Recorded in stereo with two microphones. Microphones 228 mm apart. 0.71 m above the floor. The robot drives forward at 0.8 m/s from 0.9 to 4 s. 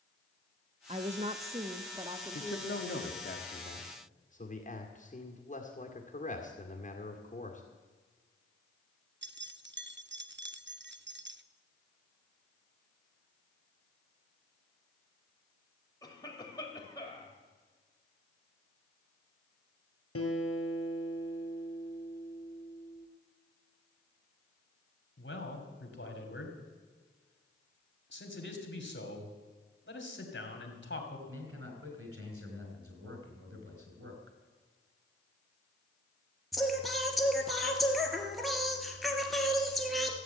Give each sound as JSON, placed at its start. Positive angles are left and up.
{"t": 0.9, "sound": "a woman speaking", "side_deg": -30, "distance_m": 0.6}
{"t": 2.4, "sound": "a man speaking", "side_deg": 55, "distance_m": 1.2}
{"t": 9.2, "sound": "keys jangling", "side_deg": -50, "distance_m": 0.5}
{"t": 16.0, "sound": "a cough", "side_deg": 15, "distance_m": 3.0}
{"t": 20.1, "sound": "a guitar", "side_deg": 80, "distance_m": 2.0}
{"t": 25.2, "sound": "a man speaking", "side_deg": 50, "distance_m": 2.5}
{"t": 31.3, "sound": "a man speaking", "side_deg": -70, "distance_m": 4.0}
{"t": 36.5, "sound": "singing", "side_deg": 0, "distance_m": 1.7}